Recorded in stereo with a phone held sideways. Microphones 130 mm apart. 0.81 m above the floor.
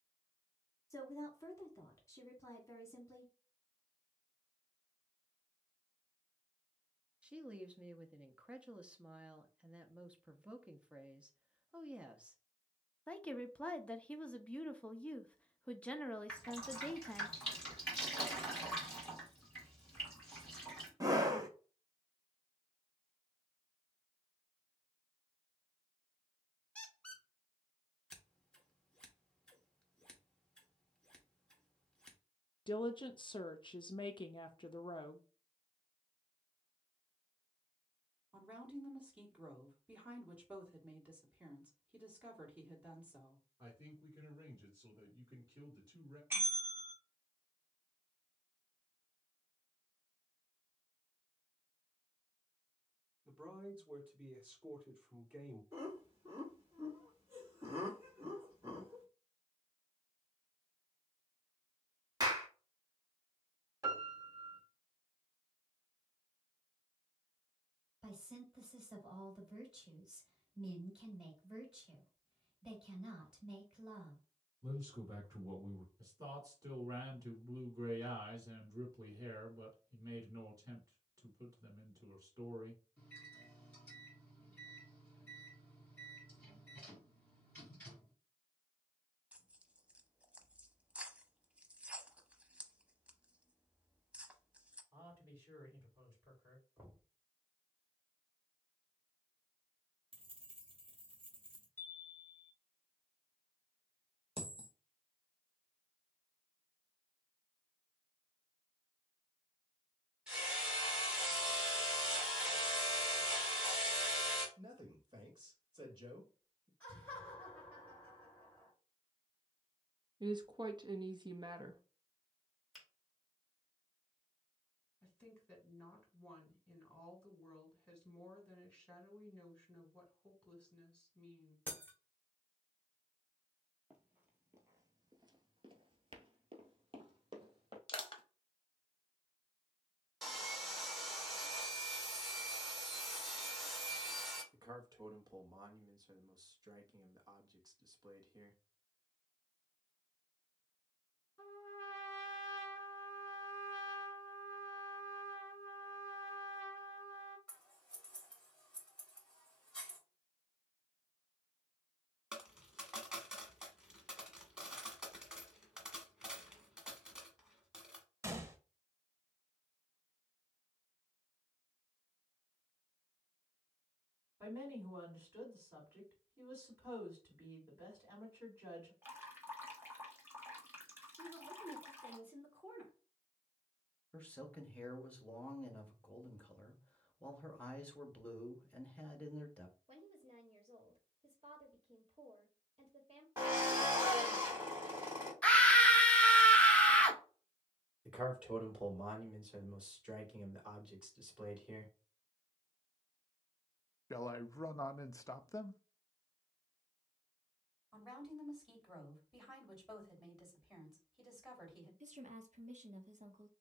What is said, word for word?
So without further thought, she replied very simply, She leaves me with an incredulous smile and that most provoking phrase, "Oh, yes." Psyche replied that he was a beautiful youth who generally spent the daytime. Diligent search is making after the rogue. On rounding the mesquite grove, behind which both had made disappearance, he discovered he had done so. I think we can arrange it so that you can kill the two re- The brides were to be escorted from game. By synthesis of all the virtues, men can make virtue. They cannot make love. Let us go back to what we were. His thoughts still ran to blue-gray eyes and ripply hair, but he made no attempt to put them into a story. Ah, to be sure, interposed Perker. Nothing, thanks, said Joe. It is quite an easy matter. I think that not one in all the world has more than a shadowy notion of what hopelessness means. The carved totem pole monuments are the most striking of the objects displayed here. By many who understood the subject, he was supposed to be the best amateur judge. We were looking at the things in the corner. Her silken hair was long and of a golden color, while her eyes were blue and had in their depth. When he was nine years old, his father became poor, and the family... The carved totem pole monuments are the most striking of the objects displayed here. Shall I run on and stop them? On rounding the mesquite grove, behind which both had made disappearance, he discovered he had... Tristram asked permission of his uncle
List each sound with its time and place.
0.9 s a woman speaking: 25° left (ahead or behind), 1.5 m
7.2 s a woman speaking: 10° right (ahead or behind), 0.8 m
13.1 s a woman speaking: 10° left (ahead or behind), 0.6 m
16.3 s dripping: 5° left (ahead or behind), 3.5 m
21.0 s a scream: 25° right (ahead or behind), 0.7 m
26.8 s a squeak: 10° left (ahead or behind), 1.2 m
28.1 s scissors: 5° left (ahead or behind), 1.1 m
32.7 s a woman speaking: 40° left (ahead or behind), 0.5 m
38.3 s a woman speaking: 10° right (ahead or behind), 2 m
43.6 s a man speaking: 25° right (ahead or behind), 2.5 m
46.3 s a bell: 15° right (ahead or behind), 1.4 m
53.2 s a man speaking: 10° right (ahead or behind), 2.5 m
55.7 s laughter: 20° right (ahead or behind), 1.9 m
62.2 s a clap: 30° right (ahead or behind), 1.4 m
63.8 s a piano: 30° right (ahead or behind), 2 m
68.0 s a woman speaking: 5° right (ahead or behind), 3.5 m
74.6 s a man speaking: 25° right (ahead or behind), 2.5 m
76.0 s a man speaking: 30° right (ahead or behind), 2.5 m
83.0 s a microwave: 10° left (ahead or behind), 3.5 m
89.3 s tearing paper: 10° right (ahead or behind), 0.7 m
94.9 s a man speaking: 20° right (ahead or behind), 2.5 m
96.8 s knocking: 15° right (ahead or behind), 2.5 m
100.1 s keys jangling: 45° right (ahead or behind), 1.3 m
101.8 s a chime: 15° left (ahead or behind), 1.0 m
104.4 s a dropped coin: 50° right (ahead or behind), 1.0 m
110.3 s hammering: 5° right (ahead or behind), 2.5 m
114.6 s a man speaking: 35° right (ahead or behind), 1.7 m
116.8 s laughter: 10° left (ahead or behind), 3.5 m
120.2 s a woman speaking: 35° right (ahead or behind), 0.8 m
122.7 s a finger snap: centre (ahead or behind), 3 m
125.0 s a woman speaking: 10° left (ahead or behind), 2.5 m
131.7 s breaking glass: 15° left (ahead or behind), 1.2 m
133.9 s running footsteps: 10° right (ahead or behind), 1.4 m; by 137.8 s 40° right (ahead or behind), 1.8 m
137.9 s crushing: 40° left (ahead or behind), 0.9 m
140.2 s sawing: centre (ahead or behind), 1.9 m
144.5 s a man speaking: 30° right (ahead or behind), 1.0 m
151.4 s a trumpet: 20° left (ahead or behind), 1.7 m
157.5 s scissors: 5° left (ahead or behind), 2 m
162.3 s a dropped coin: 5° right (ahead or behind), 1.4 m
168.2 s a gunshot: 20° right (ahead or behind), 0.8 m
174.4 s a woman speaking: 15° right (ahead or behind), 3.5 m
179.0 s dripping: 15° right (ahead or behind), 1.2 m
181.2 s a woman speaking: 15° right (ahead or behind), 1.8 m
184.1 s a man speaking: 10° left (ahead or behind), 1.2 m
189.9 s a woman speaking: 40° right (ahead or behind), 1.5 m
193.4 s a drill: 20° right (ahead or behind), 2.5 m
195.4 s a scream: 10° left (ahead or behind), 0.9 m
198.1 s a man speaking: 10° right (ahead or behind), 2.5 m
204.1 s a man speaking: 25° left (ahead or behind), 0.5 m
207.9 s a woman speaking: centre (ahead or behind), 3 m
212.0 s a woman speaking: 70° right (ahead or behind), 1.0 m